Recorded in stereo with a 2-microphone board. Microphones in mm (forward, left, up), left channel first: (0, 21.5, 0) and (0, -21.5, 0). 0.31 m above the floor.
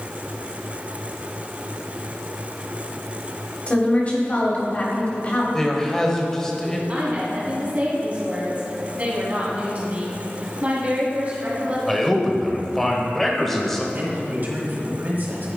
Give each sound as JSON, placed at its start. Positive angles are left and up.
{"t": 3.7, "sound": "a woman speaking", "side_deg": 35, "distance_m": 1.6}
{"t": 5.5, "sound": "a man speaking", "side_deg": 15, "distance_m": 1.0}
{"t": 6.9, "sound": "a woman speaking", "side_deg": -35, "distance_m": 2.0}
{"t": 11.9, "sound": "a man speaking", "side_deg": 5, "distance_m": 1.0}
{"t": 13.9, "sound": "a man speaking", "side_deg": -45, "distance_m": 1.5}